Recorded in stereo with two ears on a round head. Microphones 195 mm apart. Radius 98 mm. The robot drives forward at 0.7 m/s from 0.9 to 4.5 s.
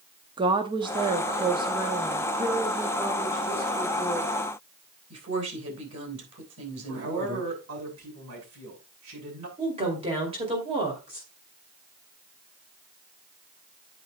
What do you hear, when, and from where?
0.4 s a woman speaking: 20° right (ahead or behind), 0.8 m; by 4.3 s 10° right (ahead or behind), 2.5 m
5.1 s a woman speaking: 70° right (ahead or behind), 4 m
6.9 s a man speaking: 75° right (ahead or behind), 6.5 m
9.6 s a woman speaking: 25° right (ahead or behind), 2 m